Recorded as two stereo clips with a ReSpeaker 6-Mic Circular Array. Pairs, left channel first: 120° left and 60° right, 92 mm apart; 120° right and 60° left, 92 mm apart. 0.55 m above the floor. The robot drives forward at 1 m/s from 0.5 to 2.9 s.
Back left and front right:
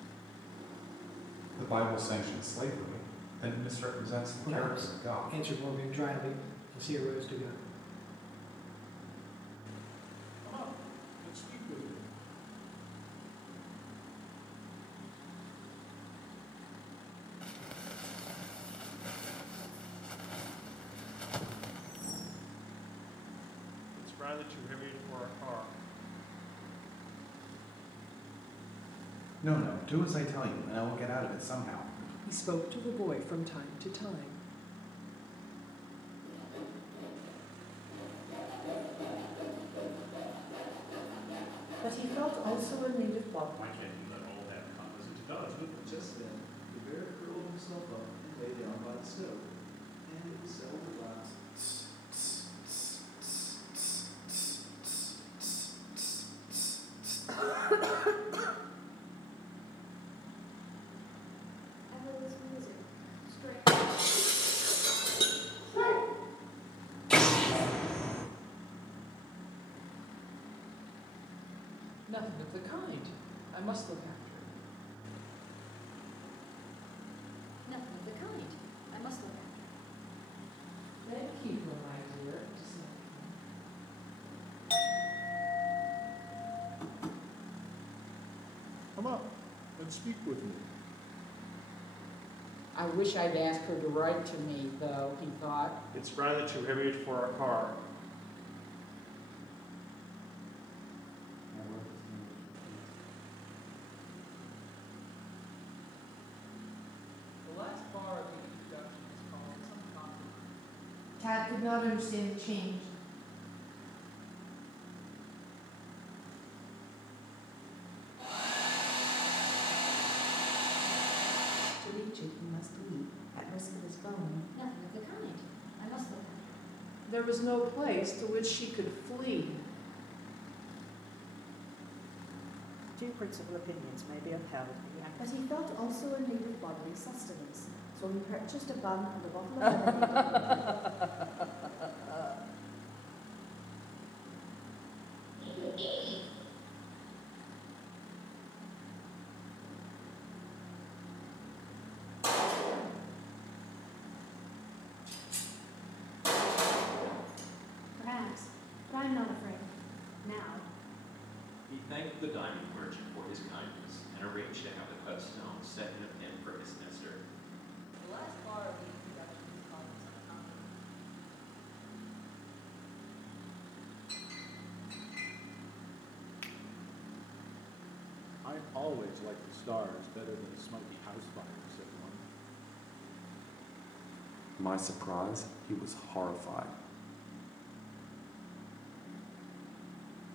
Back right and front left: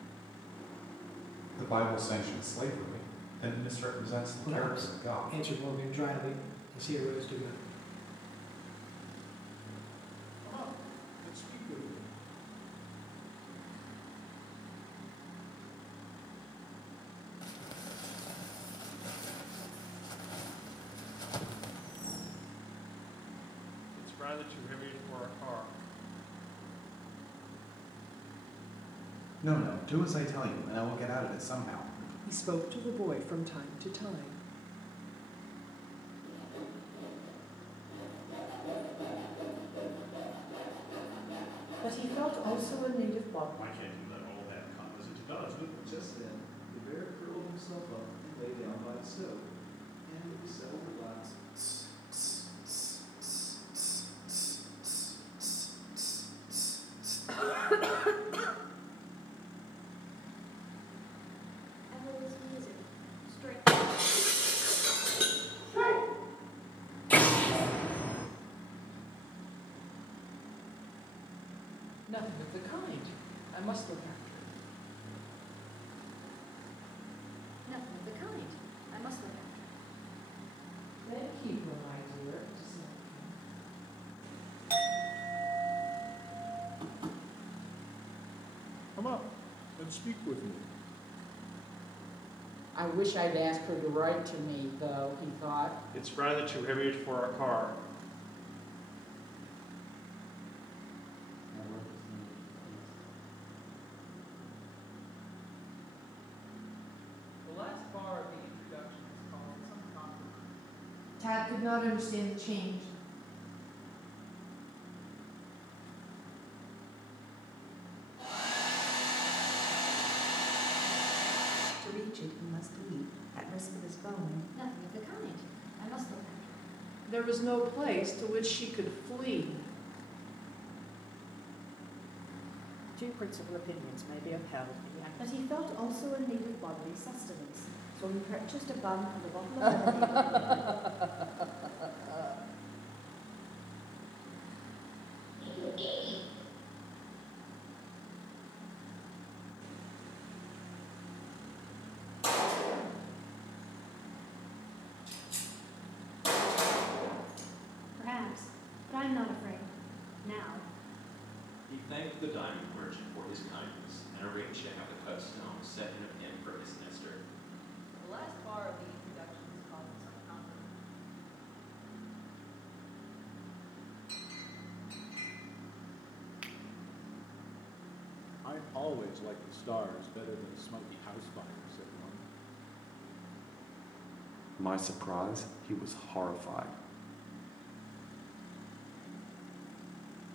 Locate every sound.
1.6 s a man speaking: 80° right, 2.5 m; by 5.3 s 110° right, 3 m
4.4 s a man speaking: 135° right, 3 m
10.4 s a man speaking: 155° right, 3.5 m
17.4 s crumpling: 160° right, 0.7 m
21.8 s a whoosh: 160° left, 3 m
23.9 s a man speaking: 95° right, 0.9 m
29.4 s a man speaking: 170° right, 2.5 m
32.3 s a woman speaking: 85° left, 0.8 m
36.2 s sawing: 110° right, 5.5 m
41.8 s a woman speaking: 125° right, 2.5 m
43.5 s a man speaking: 110° right, 3.5 m
45.8 s a man speaking: 135° right, 4.5 m
51.2 s a hiss: 50° left, 1.4 m
57.3 s a cough: 55° right, 1.1 m
61.9 s a woman speaking: 155° left, 2.5 m
63.7 s breaking glass: 160° left, 3 m
67.1 s an explosion: 170° right, 0.7 m
72.1 s a woman speaking: 95° right, 1.6 m
77.7 s a woman speaking: 125° left, 1.3 m
81.1 s a woman speaking: 110° right, 5 m
84.7 s a clink: 130° left, 1.7 m
86.8 s tapping: 65° left, 1.4 m
89.0 s a man speaking: 75° right, 0.8 m
92.8 s a woman speaking: 95° left, 1.3 m
95.9 s a man speaking: 50° right, 1.3 m
101.5 s a man speaking: 150° right, 4 m
107.5 s a woman speaking: 175° left, 2.0 m
111.2 s a woman speaking: 160° right, 3 m
118.2 s a hair dryer: 85° right, 3 m
121.8 s a woman speaking: 150° left, 2 m
124.5 s a woman speaking: 145° left, 3 m
127.1 s a woman speaking: 165° left, 1.4 m
133.0 s a man speaking: 95° right, 0.9 m
135.2 s a woman speaking: 130° left, 1.4 m
139.6 s laughter: 50° left, 0.8 m
145.4 s a squeak: 100° right, 5.5 m
152.2 s a gunshot: 125° right, 5 m
158.0 s a woman speaking: 125° left, 1.3 m
161.7 s a man speaking: 120° right, 4.5 m
168.0 s a woman speaking: 160° left, 3 m
174.1 s a clink: 125° right, 4 m
176.4 s a finger snap: 110° left, 0.8 m
178.4 s a man speaking: 100° right, 0.8 m
184.6 s a man speaking: 165° left, 0.8 m